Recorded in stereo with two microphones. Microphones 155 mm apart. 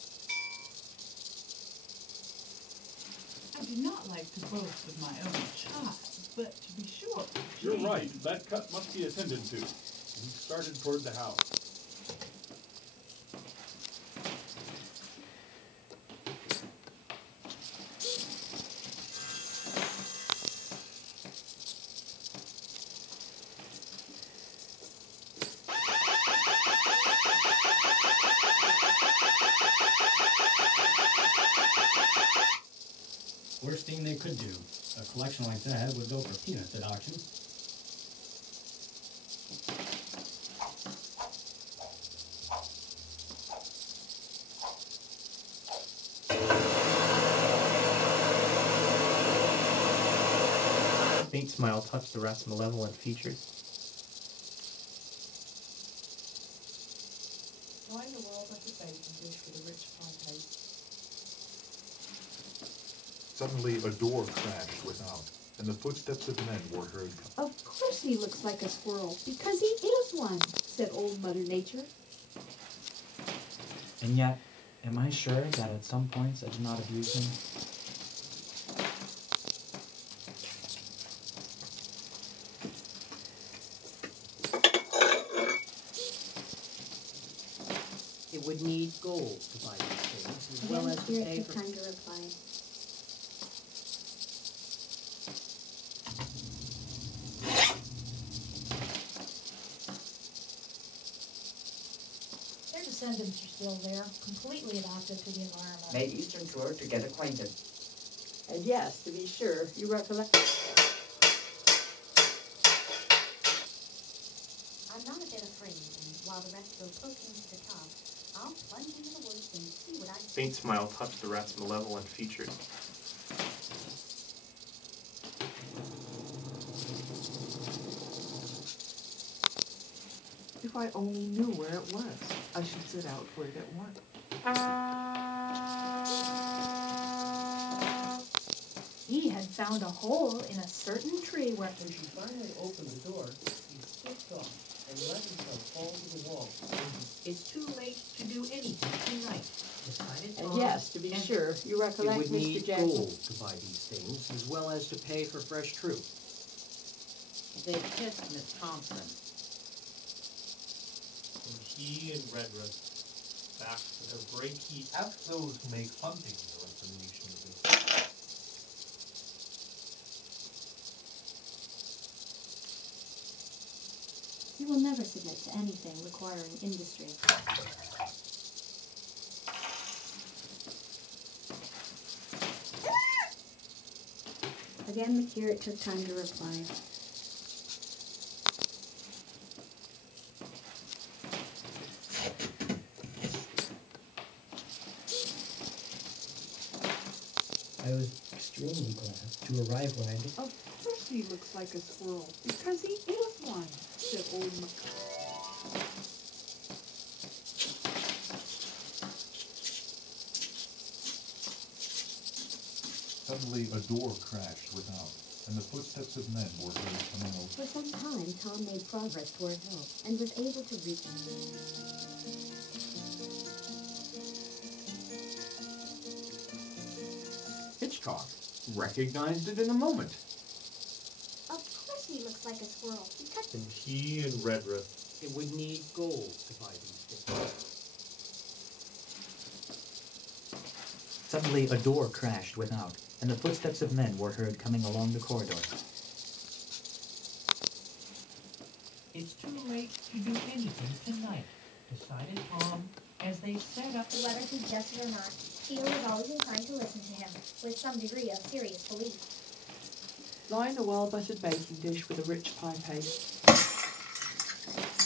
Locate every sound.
0.3 s a bell: 5° right (ahead or behind), 1.7 m
3.5 s a woman speaking: 70° right (ahead or behind), 3 m
7.6 s a man speaking: 30° right (ahead or behind), 1.3 m
12.1 s tapping: 25° right (ahead or behind), 1.0 m
19.0 s sawing: 65° right (ahead or behind), 2.5 m
25.7 s an alarm: 50° right (ahead or behind), 2.5 m
33.6 s a man speaking: 65° right (ahead or behind), 2.5 m
40.6 s a whoosh: 45° right (ahead or behind), 2.5 m
46.3 s a hair dryer: 20° right (ahead or behind), 1.5 m
51.3 s a man speaking: 25° left (ahead or behind), 0.8 m
57.9 s a woman speaking: 55° right (ahead or behind), 2.5 m
63.4 s a man speaking: 5° right (ahead or behind), 1.2 m
67.4 s a woman speaking: 30° left (ahead or behind), 0.7 m
74.0 s a man speaking: 30° left (ahead or behind), 0.8 m
80.1 s footsteps: 55° right (ahead or behind), 0.9 m
84.5 s dishes clattering: 45° left (ahead or behind), 0.6 m
88.3 s a man speaking: 20° right (ahead or behind), 0.8 m
90.6 s a woman speaking: 10° left (ahead or behind), 1.4 m
96.1 s a zipper: 60° right (ahead or behind), 2 m
102.7 s a woman speaking: 65° right (ahead or behind), 2.5 m
105.9 s a man speaking: 45° right (ahead or behind), 2.5 m
108.5 s a woman speaking: 15° left (ahead or behind), 1.0 m
110.3 s hammering: 25° left (ahead or behind), 0.7 m
114.9 s a woman speaking: 20° left (ahead or behind), 1.7 m
120.4 s a man speaking: centre (ahead or behind), 1.3 m
125.6 s breathing: 5° right (ahead or behind), 0.7 m
130.6 s a woman speaking: centre (ahead or behind), 0.8 m
134.4 s a trumpet: 10° left (ahead or behind), 1.2 m
139.1 s a woman speaking: 15° left (ahead or behind), 0.9 m
141.8 s a woman speaking: 50° right (ahead or behind), 2.5 m
147.2 s a man speaking: 5° left (ahead or behind), 1.8 m
150.4 s a woman speaking: 30° right (ahead or behind), 0.8 m
152.0 s a man speaking: 20° right (ahead or behind), 0.9 m
157.7 s a woman speaking: 20° left (ahead or behind), 0.8 m
161.4 s a man speaking: 55° right (ahead or behind), 2.5 m
164.9 s a man speaking: 60° right (ahead or behind), 2.5 m
167.6 s crumpling: 50° right (ahead or behind), 0.7 m
174.6 s a woman speaking: 40° right (ahead or behind), 2.5 m
177.2 s a splash: 30° left (ahead or behind), 1.1 m
179.5 s a dropped coin: 50° right (ahead or behind), 1.6 m
182.8 s a baby crying: 25° left (ahead or behind), 0.8 m
184.9 s a woman speaking: 20° right (ahead or behind), 0.8 m
191.8 s tape being pulled: 70° right (ahead or behind), 1.0 m
197.8 s a man speaking: 55° right (ahead or behind), 2 m
200.4 s a woman speaking: 20° left (ahead or behind), 0.7 m
204.8 s a chime: 75° right (ahead or behind), 2.5 m
207.6 s writing: 35° right (ahead or behind), 1.7 m
213.2 s a man speaking: 35° right (ahead or behind), 1.8 m
217.6 s a woman speaking: 30° left (ahead or behind), 0.8 m
221.0 s a guitar: 45° right (ahead or behind), 2.0 m
227.8 s a man speaking: 5° right (ahead or behind), 0.7 m
231.5 s a woman speaking: 20° right (ahead or behind), 1.1 m
233.5 s a man speaking: 20° left (ahead or behind), 1.3 m
235.2 s a man speaking: 10° right (ahead or behind), 1.1 m
237.3 s a gunshot: 50° right (ahead or behind), 1.5 m
241.3 s a man speaking: centre (ahead or behind), 0.8 m
245.5 s a camera shutter: 10° left (ahead or behind), 0.8 m
249.1 s a man speaking: 60° right (ahead or behind), 2.5 m
254.1 s a woman speaking: 50° right (ahead or behind), 2.5 m
260.5 s a woman speaking: 10° right (ahead or behind), 0.8 m
263.5 s breaking glass: 20° right (ahead or behind), 1.0 m